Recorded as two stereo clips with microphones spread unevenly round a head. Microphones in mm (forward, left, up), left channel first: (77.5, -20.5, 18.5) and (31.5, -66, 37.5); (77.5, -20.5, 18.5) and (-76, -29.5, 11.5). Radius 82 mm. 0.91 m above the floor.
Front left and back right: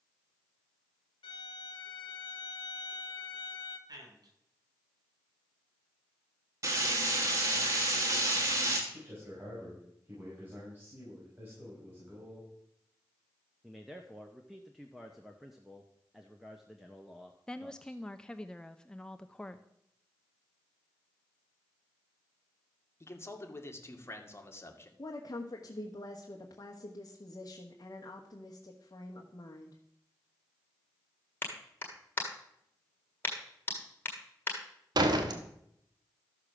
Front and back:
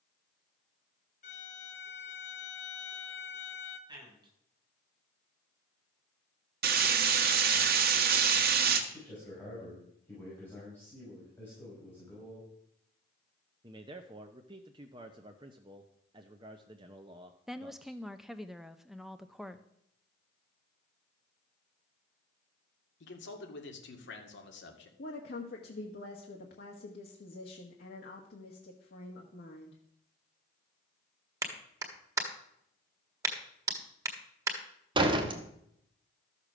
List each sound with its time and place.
1.2 s a violin: 45° left, 1.1 m
3.9 s a man speaking: 110° right, 6 m
6.6 s frying: 160° left, 1.4 m
8.9 s a man speaking: 75° right, 6 m
13.6 s a man speaking: 125° left, 0.7 m
17.5 s a woman speaking: 100° left, 0.6 m
23.0 s a man speaking: 5° right, 2 m
25.0 s a woman speaking: 30° left, 1.4 m
31.4 s a clap: 110° left, 1.5 m
35.0 s a door slam: 115° right, 1.5 m